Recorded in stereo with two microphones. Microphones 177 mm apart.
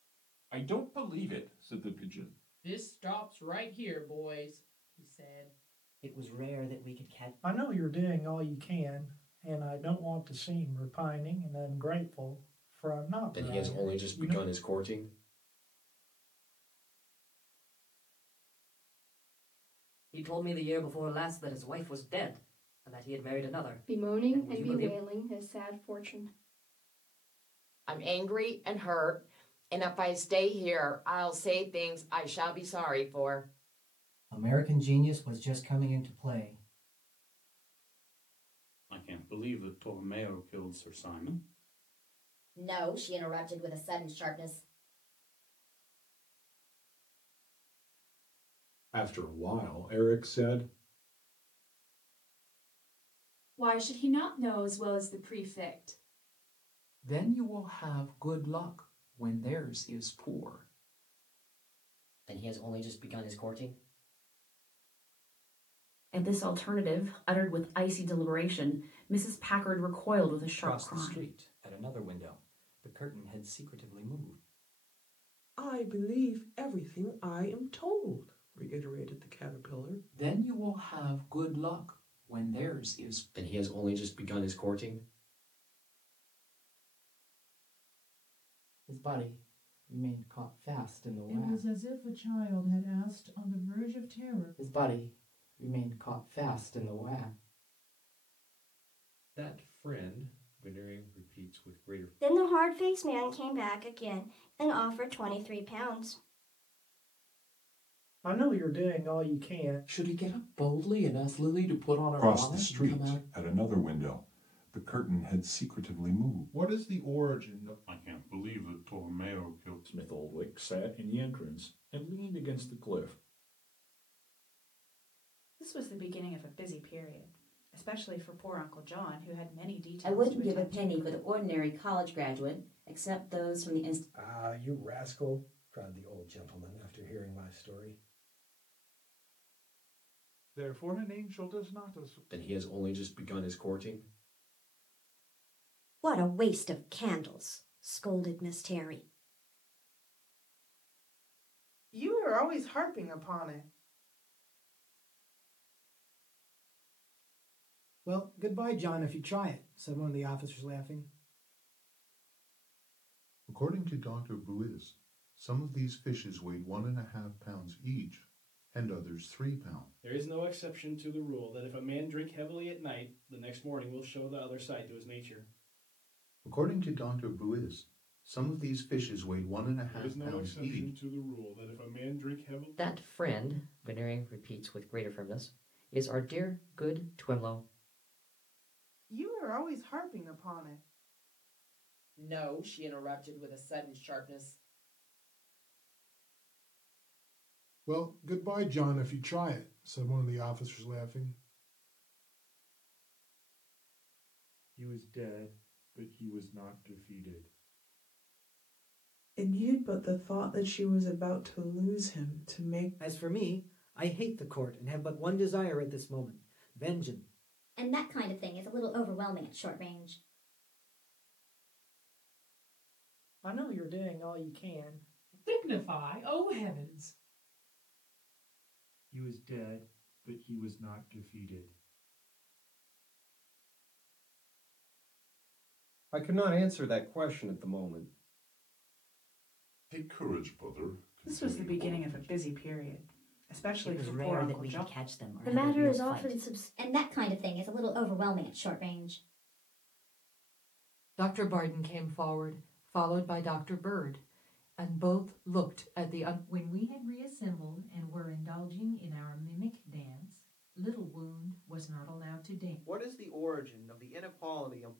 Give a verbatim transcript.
I don't believe it, said the pigeon. This stops right here, boys, he said. It was rare that we could catch... I know you're doing all you can, and I don't want to seem repining and ungrateful, for I'm not... And he has only just begun know? his courting? He told me the year before last that his wife was dead, and that he had married another. Bemoaning and, and bewailing his sad fortune. I'm angry and hurt, and if I stay here, I'll say things I shall be sorry for. American genius was just coming into play. I can't believe that Tolomeo killed Sir Simon. No, she interrupted with a sudden sharpness. After a while, Eric said, Why should he not know as well as the prefect? Then you will have good luck when theirs is poor. And he has only just begun his courting? At this alternative, uttered with icy deliberation, Missus Packard recoiled with a sharp Across cry. Across the street, at another window, the curtain had secretively moved. I believe everything I am told, reiterated the caterpillar. Then you will have good luck when theirs is... And he has only just begun his courting? His body remained caught fast in the wax. It was as if a child had asked on the verge of terror. His body remained caught fast in the wax. That friend, Veneering repeats with greater... Then the hard-faced man came back again and offered twenty-three pounds. I know you're doing all you can. Should he get up boldly and ask Lily to put on her bonnet? Across the street, at another window, the curtain had secretively moved. What is the origin of... I can't believe that Tolomeo killed... Smith Oldwick sat in the entrance and leaned against the cliff. This was the beginning of a busy period, especially for poor Uncle John, who had many details. I wouldn't give a penny for the ordinary college graduate, except those from the inst... Ah, you rascal, cried the old gentleman after hearing my story. Therefore an angel does not... And he has only just begun his courting? What a waste of candles, scolded Miss Terry. You are always harping upon it. Well, goodbye, John, if you try it, said one of the officers, laughing. According to Doctor Buiz, some of these fishes weighed one and a half pounds each, and others three pounds. There is no exception to the rule that if a man drink heavily at night, the next morning will show the other side to his nature. According to Doctor Buiz, some of these fishes weighed one and a half pounds each. There is no exception to the rule that if a man drink heavily... That friend, Veneering repeats with greater firmness, is our dear, good Twemlow. You are always harping upon it. No, she interrupted with a sudden sharpness. Well, goodbye, John, if you try it, said one of the officers, laughing. He was dead, but he was not defeated. It needed but the thought that she was about to lose him to make... As for me, I hate the court and have but one desire at this moment, vengeance. And that kind of thing is a little overwhelming at short range. I know you're doing all you can. Dignify, oh heavens! He was dead, but he was not defeated. I cannot answer that question at the moment. Take courage, brother. This was the beginning of a busy period, especially for poor Uncle John. Catch them. The matter is often subs- and that kind of thing is a little overwhelming at short range. Doctor Barden came forward, followed by Doctor Bird, and both looked at the... Un- when we had reassembled and were indulging in our mimic dance, Little Wound was not allowed to dance. What is the origin of the inequality of...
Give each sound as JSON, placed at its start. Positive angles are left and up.
{"t": 0.5, "sound": "a man speaking", "side_deg": -40, "distance_m": 1.7}
{"t": 2.6, "sound": "a woman speaking", "side_deg": 50, "distance_m": 1.4}
{"t": 6.0, "sound": "a man speaking", "side_deg": -40, "distance_m": 1.9}
{"t": 7.4, "sound": "a man speaking", "side_deg": 0, "distance_m": 1.6}
{"t": 13.3, "sound": "a man speaking", "side_deg": 25, "distance_m": 1.0}
{"t": 20.1, "sound": "a man speaking", "side_deg": 15, "distance_m": 1.6}
{"t": 23.9, "sound": "a woman speaking", "side_deg": -5, "distance_m": 1.2}
{"t": 27.9, "sound": "a woman speaking", "side_deg": 0, "distance_m": 0.9}
{"t": 34.3, "sound": "a man speaking", "side_deg": -40, "distance_m": 2.0}
{"t": 38.9, "sound": "a man speaking", "side_deg": 45, "distance_m": 1.1}
{"t": 42.6, "sound": "a woman speaking", "side_deg": -25, "distance_m": 1.6}
{"t": 48.9, "sound": "a man speaking", "side_deg": 20, "distance_m": 0.9}
{"t": 53.6, "sound": "a woman speaking", "side_deg": 40, "distance_m": 1.6}
{"t": 57.0, "sound": "a woman speaking", "side_deg": 20, "distance_m": 1.1}
{"t": 62.3, "sound": "a man speaking", "side_deg": 35, "distance_m": 1.5}
{"t": 66.1, "sound": "a woman speaking", "side_deg": 10, "distance_m": 1.3}
{"t": 70.6, "sound": "a man speaking", "side_deg": -35, "distance_m": 1.0}
{"t": 75.6, "sound": "a woman speaking", "side_deg": 5, "distance_m": 1.0}
{"t": 80.1, "sound": "a woman speaking", "side_deg": -35, "distance_m": 1.8}
{"t": 83.3, "sound": "a man speaking", "side_deg": 5, "distance_m": 1.5}
{"t": 88.9, "sound": "a woman speaking", "side_deg": -35, "distance_m": 1.3}
{"t": 91.3, "sound": "a woman speaking", "side_deg": -45, "distance_m": 2.0}
{"t": 94.6, "sound": "a woman speaking", "side_deg": 40, "distance_m": 1.2}
{"t": 99.4, "sound": "a man speaking", "side_deg": -45, "distance_m": 1.9}
{"t": 102.2, "sound": "a woman speaking", "side_deg": 5, "distance_m": 0.9}
{"t": 108.2, "sound": "a man speaking", "side_deg": 0, "distance_m": 1.1}
{"t": 109.9, "sound": "a woman speaking", "side_deg": 25, "distance_m": 1.3}
{"t": 112.2, "sound": "a man speaking", "side_deg": -20, "distance_m": 1.7}
{"t": 116.5, "sound": "a man speaking", "side_deg": -40, "distance_m": 2.0}
{"t": 117.9, "sound": "a man speaking", "side_deg": -45, "distance_m": 1.9}
{"t": 119.8, "sound": "a man speaking", "side_deg": 25, "distance_m": 0.9}
{"t": 125.6, "sound": "a woman speaking", "side_deg": 25, "distance_m": 1.1}
{"t": 130.0, "sound": "a woman speaking", "side_deg": -25, "distance_m": 1.5}
{"t": 134.1, "sound": "a man speaking", "side_deg": -40, "distance_m": 2.0}
{"t": 140.6, "sound": "a man speaking", "side_deg": -5, "distance_m": 0.9}
{"t": 142.3, "sound": "a man speaking", "side_deg": 5, "distance_m": 1.0}
{"t": 146.0, "sound": "a woman speaking", "side_deg": -5, "distance_m": 0.8}
{"t": 151.9, "sound": "a woman speaking", "side_deg": 5, "distance_m": 1.4}
{"t": 158.1, "sound": "a man speaking", "side_deg": -15, "distance_m": 1.0}
{"t": 163.5, "sound": "a man speaking", "side_deg": -20, "distance_m": 1.0}
{"t": 170.0, "sound": "a man speaking", "side_deg": -45, "distance_m": 1.7}
{"t": 176.4, "sound": "a man speaking", "side_deg": 10, "distance_m": 1.4}
{"t": 179.9, "sound": "a man speaking", "side_deg": 30, "distance_m": 1.8}
{"t": 182.8, "sound": "a man speaking", "side_deg": 5, "distance_m": 0.9}
{"t": 189.1, "sound": "a woman speaking", "side_deg": -20, "distance_m": 0.8}
{"t": 192.2, "sound": "a woman speaking", "side_deg": -50, "distance_m": 1.3}
{"t": 197.9, "sound": "a man speaking", "side_deg": -20, "distance_m": 0.9}
{"t": 204.8, "sound": "a man speaking", "side_deg": -25, "distance_m": 1.3}
{"t": 209.4, "sound": "a woman speaking", "side_deg": 15, "distance_m": 1.7}
{"t": 213.0, "sound": "a man speaking", "side_deg": 10, "distance_m": 0.8}
{"t": 217.8, "sound": "a woman speaking", "side_deg": 30, "distance_m": 0.9}
{"t": 223.4, "sound": "a man speaking", "side_deg": 30, "distance_m": 1.0}
{"t": 225.5, "sound": "a woman speaking", "side_deg": -35, "distance_m": 2.0}
{"t": 229.1, "sound": "a man speaking", "side_deg": -25, "distance_m": 1.9}
{"t": 236.1, "sound": "a man speaking", "side_deg": -15, "distance_m": 1.4}
{"t": 239.9, "sound": "a man speaking", "side_deg": -50, "distance_m": 1.8}
{"t": 241.3, "sound": "a woman speaking", "side_deg": 15, "distance_m": 1.3}
{"t": 243.8, "sound": "a man speaking", "side_deg": 5, "distance_m": 1.0}
{"t": 245.4, "sound": "a woman speaking", "side_deg": 10, "distance_m": 1.2}
{"t": 246.8, "sound": "a woman speaking", "side_deg": -45, "distance_m": 1.9}
{"t": 251.2, "sound": "a woman speaking", "side_deg": 10, "distance_m": 1.0}
{"t": 256.5, "sound": "a woman speaking", "side_deg": -25, "distance_m": 2.0}
{"t": 262.9, "sound": "a man speaking", "side_deg": 10, "distance_m": 1.1}